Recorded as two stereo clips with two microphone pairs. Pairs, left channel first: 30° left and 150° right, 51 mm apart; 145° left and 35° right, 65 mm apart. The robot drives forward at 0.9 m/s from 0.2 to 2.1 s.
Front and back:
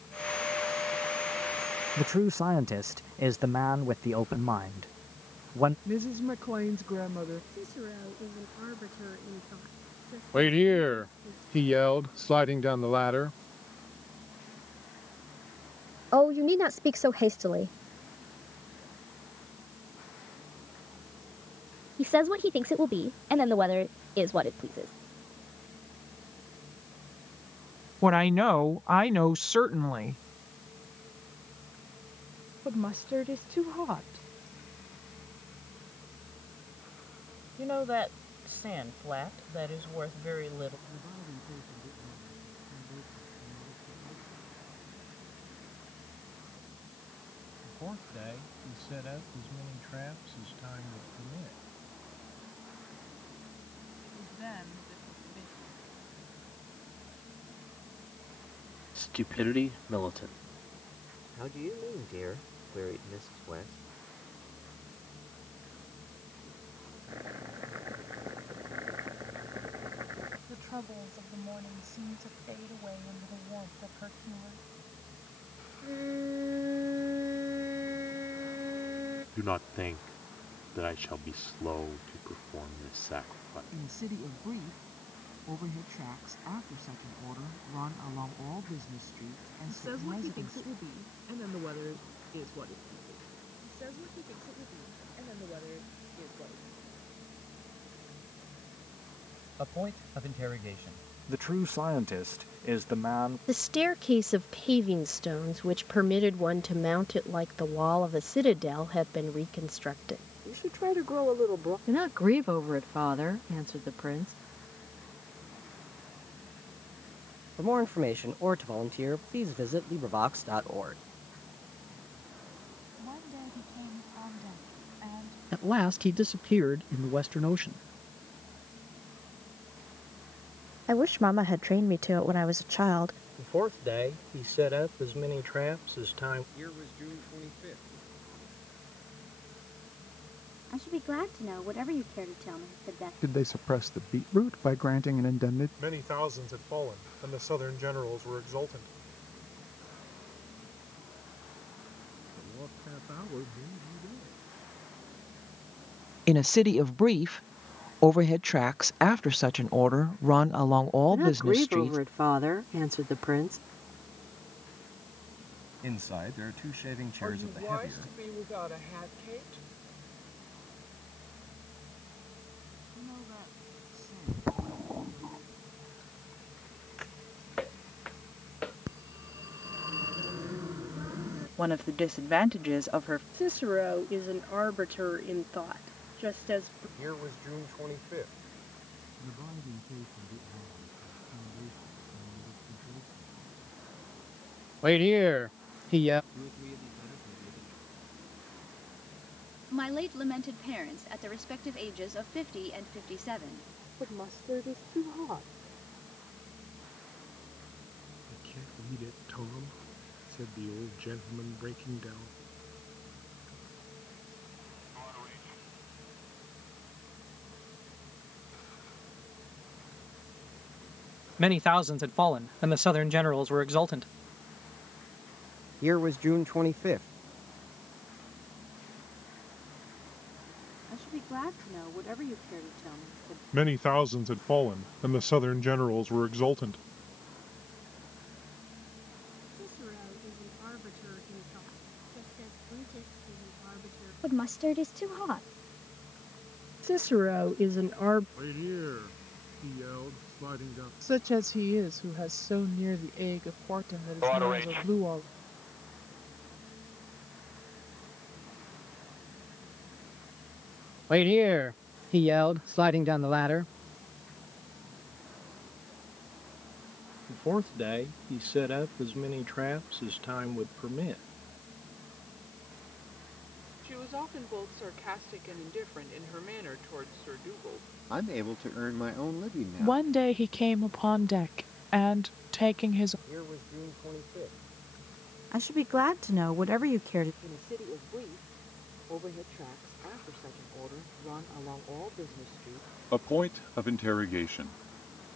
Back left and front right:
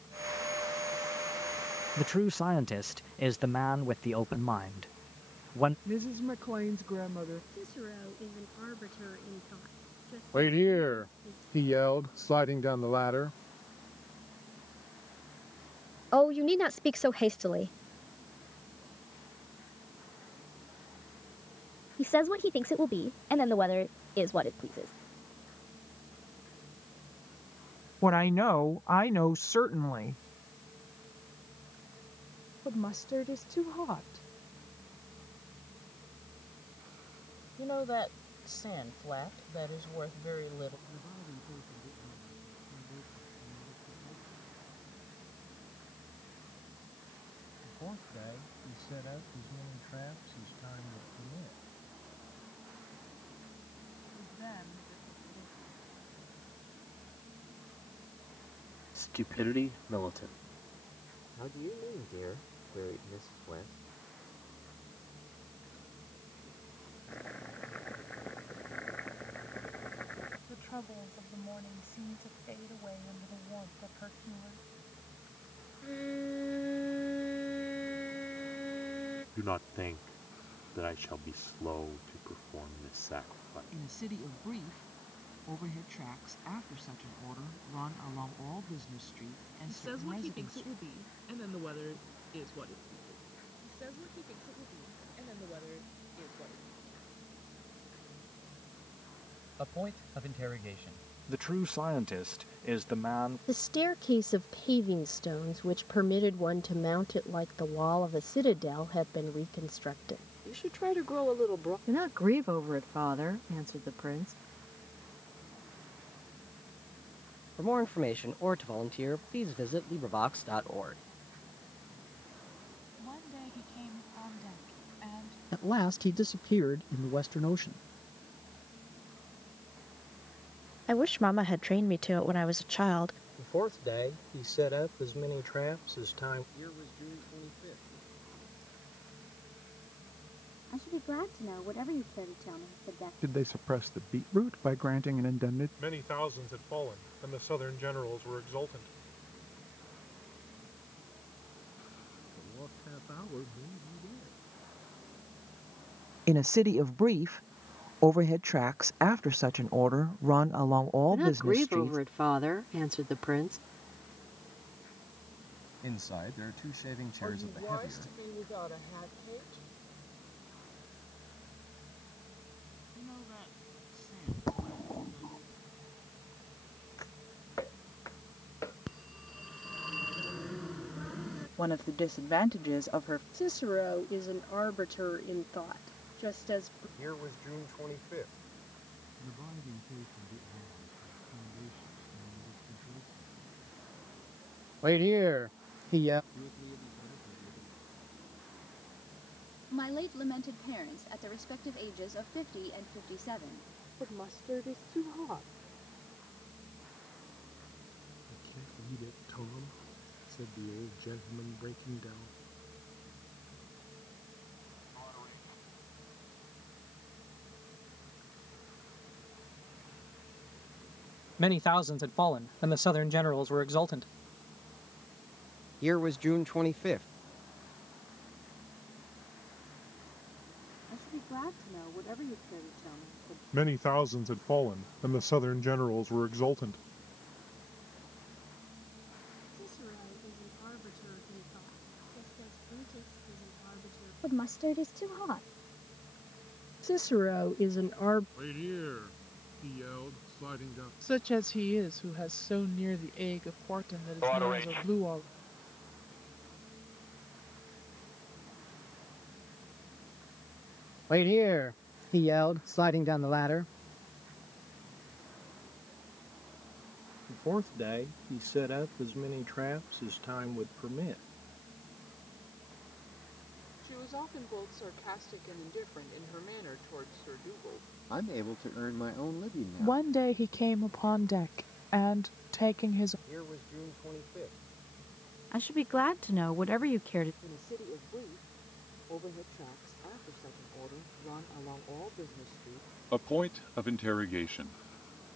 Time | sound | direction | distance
2.0 | a man speaking | 115° right | ?
5.8 | a woman speaking | 100° right | ?
7.5 | a woman speaking | 140° right | ?
10.3 | a man speaking | 105° left | ?
16.1 | a woman speaking | 135° right | ?
22.0 | a woman speaking | 175° right | ?
28.0 | a woman speaking | 140° left | ?
32.6 | a woman speaking | 160° left | ?
37.6 | a woman speaking | 155° left | ?
40.9 | a man speaking | 175° right | ?
47.6 | a man speaking | 130° left | ?
54.0 | a woman speaking | 115° left | ?
59.0 | a man speaking | 95° left | ?
61.3 | a man speaking | 125° left | ?
67.1 | chopping | 150° right | ?
70.5 | a woman speaking | 160° right | ?
75.8 | a violin | 145° right | ?
79.3 | a man speaking | 90° left | ?
83.7 | a woman speaking | 130° right | ?
89.7 | a woman speaking | 120° right | ?
93.6 | a woman speaking | 110° right | ?
99.6 | a man speaking | 105° right | ?
101.3 | a man speaking | 110° right | ?
103.5 | a woman speaking | 130° left | ?
110.5 | a woman speaking | 130° right | ?
111.9 | a woman speaking | 90° right | ?
117.6 | a man speaking | 155° right | ?
123.0 | a woman speaking | 140° right | ?
125.5 | a man speaking | 145° left | ?
130.9 | a woman speaking | 135° right | ?
133.4 | a man speaking | 170° left | ?
136.5 | a man speaking | 135° left | ?
140.7 | a woman speaking | 130° left | ?
143.2 | a man speaking | 20° left | ?
145.8 | a man speaking | 155° right | ?
152.4 | a man speaking | 165° right | ?
156.3 | a woman speaking | 60° right | ?
161.1 | a woman speaking | 110° right | ?
165.8 | a man speaking | 170° left | ?
167.2 | a woman speaking | 155° left | ?
172.9 | a woman speaking | 135° right | ?
174.3 | footsteps | 165° left | ?
178.9 | a phone ringing | 130° right | ?
181.6 | a woman speaking | 135° left | ?
183.3 | a woman speaking | 160° left | ?
187.0 | a man speaking | 170° right | ?
189.2 | a man speaking | 110° right | ?
194.8 | a man speaking | 70° right | ?
196.3 | a man speaking | 145° left | ?
199.7 | a woman speaking | 135° left | ?
204.0 | a woman speaking | 115° right | ?
208.3 | a man speaking | 145° left | ?
214.9 | a man speaking | 150° left | ?
221.4 | a man speaking | 140° left | ?
225.8 | a man speaking | 130° right | ?
230.9 | a woman speaking | 120° left | ?
233.5 | a man speaking | 105° left | ?
239.5 | a woman speaking | 155° left | ?
244.2 | a woman speaking | 120° left | ?
246.8 | a woman speaking | 170° left | ?
248.4 | a man speaking | 135° right | ?
251.0 | a woman speaking | 145° right | ?
254.2 | a man speaking | 170° right | ?
261.1 | a man speaking | 160° left | ?
267.3 | a man speaking | 85° right | ?
273.8 | a woman speaking | 155° left | ?
278.1 | a man speaking | 130° left | ?
279.8 | a woman speaking | 130° left | ?
283.3 | a man speaking | 145° right | ?
285.5 | a woman speaking | 155° right | ?
287.4 | a woman speaking | 145° left | ?
293.1 | a man speaking | 75° left | ?